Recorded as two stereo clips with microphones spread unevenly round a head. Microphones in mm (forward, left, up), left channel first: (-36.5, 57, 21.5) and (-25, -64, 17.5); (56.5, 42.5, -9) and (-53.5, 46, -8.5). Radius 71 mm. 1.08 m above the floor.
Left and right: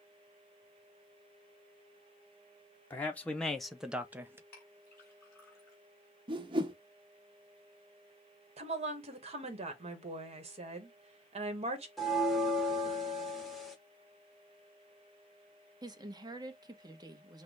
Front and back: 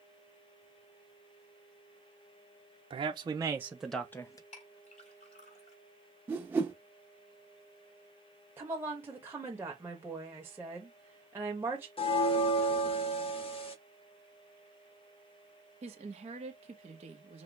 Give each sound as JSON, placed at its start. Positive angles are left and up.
{"t": 2.9, "sound": "a man speaking", "azimuth_deg": 165, "distance_m": 0.8}
{"t": 4.5, "sound": "a clink", "azimuth_deg": 20, "distance_m": 3.0}
{"t": 6.3, "sound": "a whoosh", "azimuth_deg": -115, "distance_m": 0.7}
{"t": 8.6, "sound": "a woman speaking", "azimuth_deg": -105, "distance_m": 1.4}
{"t": 12.0, "sound": "a bell", "azimuth_deg": 5, "distance_m": 0.9}
{"t": 15.8, "sound": "a woman speaking", "azimuth_deg": -140, "distance_m": 1.1}